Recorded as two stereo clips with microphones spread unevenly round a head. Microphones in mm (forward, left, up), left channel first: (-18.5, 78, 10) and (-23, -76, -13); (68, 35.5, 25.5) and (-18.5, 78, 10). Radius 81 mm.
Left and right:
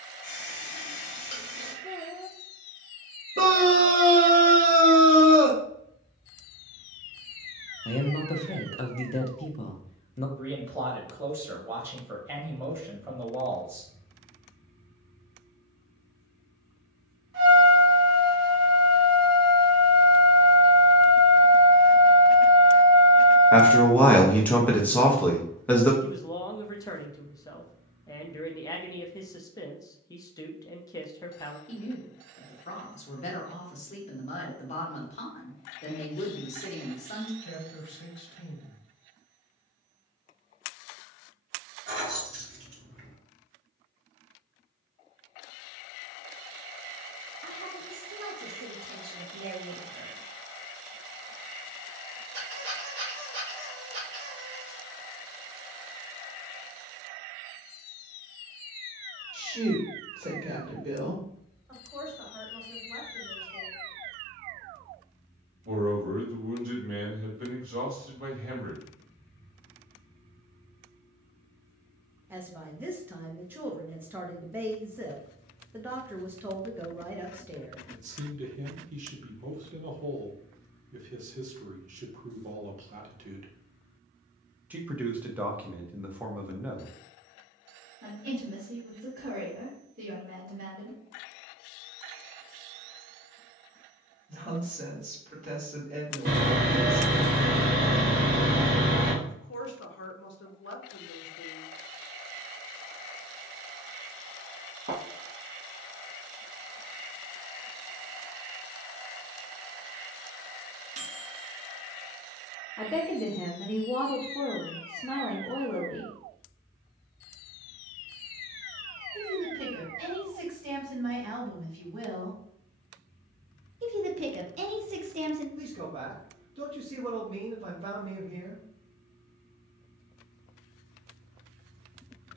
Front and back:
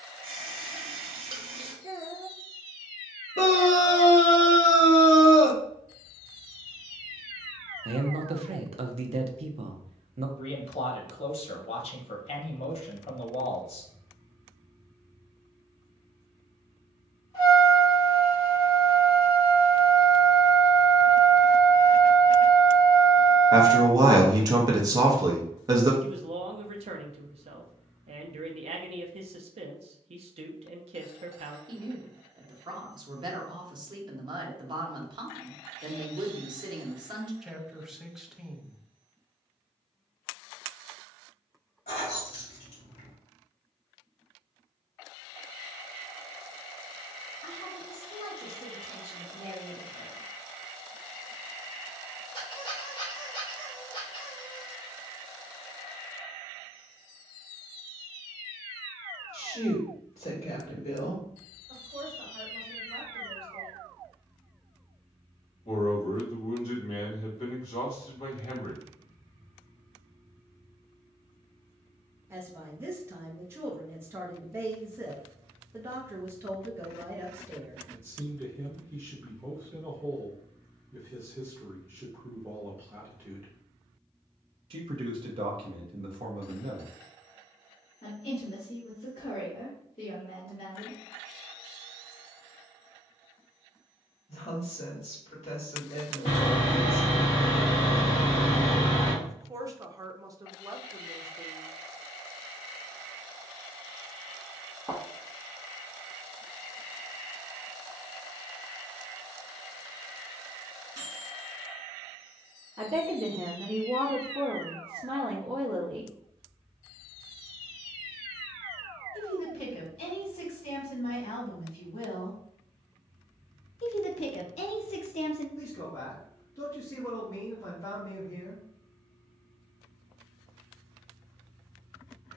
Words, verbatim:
I am not afraid of the dead people. No. Brian plodded closer, watching for any motion from the walls. After a while he trumpeted softly, as though He was long of returning to himself, and during the agony of his suspense he stooped and kissed her pouting. He knew that the frogs were better off asleep in the mud at the bottom of the pond than they would be sitting in the sun. Chapter sixteen. I hadn't the slightest intention of marrying her. Shoot, said Captain Bill. Of course the heart must have leapt in those days. Moreover, the wounded man had been exhausted by hemorrhage. As by this time the children had started to bathe Zip, the doctor was told to go right upstairs. It seemed to him he should be most in a hole if his history should prove all a platitude. She produced a document in the form of a note. An intimacy with the courier, the young man demanded. Nonsense, protested Edmund. Of course the heart must have leapt in those days. I beckoned to him, and he waddled forward, smiling oilily. Give you the pick of any six stamps in my album, if you will. Give you the pick of any six stamps in... Please go back. Don't you see what it'll mean if I'm found near here?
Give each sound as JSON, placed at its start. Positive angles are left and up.
{"t": 0.2, "sound": "a running tap", "azimuth_deg": 125, "distance_m": 1.0}
{"t": 1.8, "sound": "a child speaking", "azimuth_deg": -35, "distance_m": 1.8}
{"t": 3.4, "sound": "a scream", "azimuth_deg": -55, "distance_m": 0.8}
{"t": 7.8, "sound": "a man speaking", "azimuth_deg": 135, "distance_m": 0.5}
{"t": 10.4, "sound": "a man speaking", "azimuth_deg": -15, "distance_m": 0.9}
{"t": 17.3, "sound": "a trumpet", "azimuth_deg": -90, "distance_m": 1.5}
{"t": 23.5, "sound": "a man speaking", "azimuth_deg": 175, "distance_m": 0.6}
{"t": 26.0, "sound": "a man speaking", "azimuth_deg": 160, "distance_m": 0.5}
{"t": 31.7, "sound": "a woman speaking", "azimuth_deg": 135, "distance_m": 0.9}
{"t": 37.4, "sound": "a man speaking", "azimuth_deg": 75, "distance_m": 0.8}
{"t": 41.9, "sound": "keys jangling", "azimuth_deg": -40, "distance_m": 1.6}
{"t": 47.4, "sound": "a woman speaking", "azimuth_deg": -65, "distance_m": 1.0}
{"t": 52.3, "sound": "a squeak", "azimuth_deg": -75, "distance_m": 1.0}
{"t": 59.3, "sound": "a woman speaking", "azimuth_deg": -60, "distance_m": 2.0}
{"t": 61.7, "sound": "a woman speaking", "azimuth_deg": 180, "distance_m": 1.2}
{"t": 65.7, "sound": "a man speaking", "azimuth_deg": -50, "distance_m": 1.6}
{"t": 72.3, "sound": "a woman speaking", "azimuth_deg": -160, "distance_m": 0.6}
{"t": 77.9, "sound": "a man speaking", "azimuth_deg": -130, "distance_m": 0.7}
{"t": 84.7, "sound": "a man speaking", "azimuth_deg": -170, "distance_m": 0.6}
{"t": 88.0, "sound": "a woman speaking", "azimuth_deg": -50, "distance_m": 1.6}
{"t": 94.3, "sound": "a woman speaking", "azimuth_deg": -50, "distance_m": 1.5}
{"t": 96.2, "sound": "sawing", "azimuth_deg": -60, "distance_m": 1.3}
{"t": 99.2, "sound": "a woman speaking", "azimuth_deg": 100, "distance_m": 0.6}
{"t": 104.9, "sound": "a thud", "azimuth_deg": -115, "distance_m": 1.6}
{"t": 111.0, "sound": "a microwave", "azimuth_deg": -140, "distance_m": 0.6}
{"t": 112.8, "sound": "a woman speaking", "azimuth_deg": 175, "distance_m": 0.9}
{"t": 119.1, "sound": "a woman speaking", "azimuth_deg": -30, "distance_m": 1.4}
{"t": 123.8, "sound": "a woman speaking", "azimuth_deg": -50, "distance_m": 0.6}
{"t": 125.6, "sound": "a man speaking", "azimuth_deg": -90, "distance_m": 0.7}